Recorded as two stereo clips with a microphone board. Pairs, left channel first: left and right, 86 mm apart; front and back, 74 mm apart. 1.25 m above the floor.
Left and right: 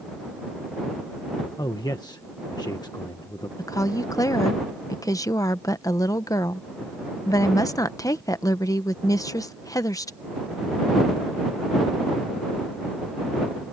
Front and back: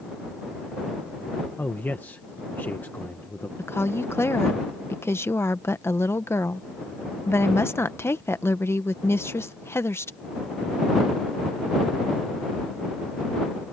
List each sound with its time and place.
1.6 s a man speaking: 60° left
3.6 s a woman speaking: 50° left